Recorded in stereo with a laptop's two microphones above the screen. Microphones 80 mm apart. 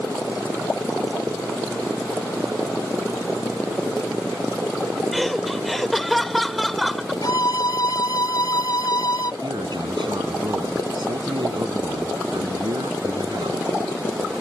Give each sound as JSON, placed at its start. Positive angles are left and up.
{"t": 5.1, "sound": "laughter", "side_deg": 0}
{"t": 7.2, "sound": "a violin", "side_deg": 55}
{"t": 9.4, "sound": "a man speaking", "side_deg": -75}